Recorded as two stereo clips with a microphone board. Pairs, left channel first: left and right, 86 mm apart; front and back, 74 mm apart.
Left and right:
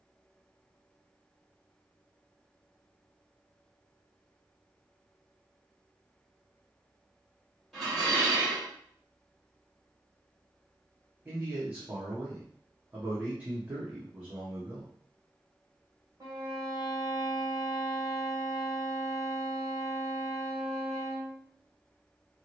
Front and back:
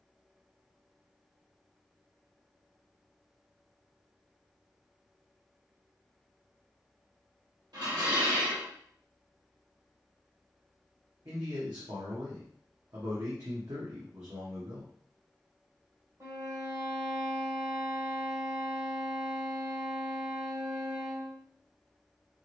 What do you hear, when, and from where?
7.7 s dishes clattering: straight behind, 1.7 m
11.2 s a man speaking: 160° right, 1.0 m
16.2 s a violin: 140° right, 1.1 m